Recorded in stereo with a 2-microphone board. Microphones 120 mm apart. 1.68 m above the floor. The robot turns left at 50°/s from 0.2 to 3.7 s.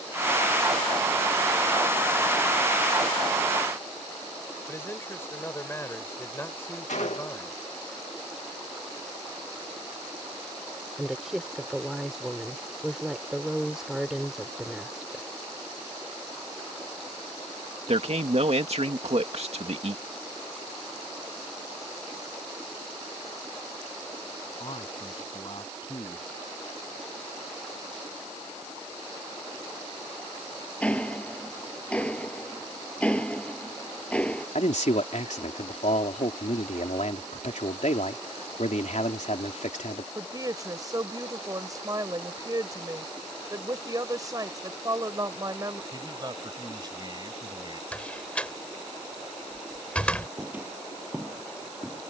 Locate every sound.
4.7 s a man speaking: 20° left (ahead or behind)
6.9 s a gunshot: 80° left
11.0 s a woman speaking: 5° right (ahead or behind)
17.9 s a man speaking: 60° right (ahead or behind)
24.6 s a man speaking: 45° left (ahead or behind)
30.8 s ticking: 10° left (ahead or behind)
34.5 s a man speaking: 80° left
40.1 s a woman speaking: 30° right (ahead or behind)
45.9 s a man speaking: 35° right (ahead or behind)
47.9 s a door slam: 10° left (ahead or behind)
50.4 s footsteps: 15° right (ahead or behind); by 52.0 s 5° left (ahead or behind)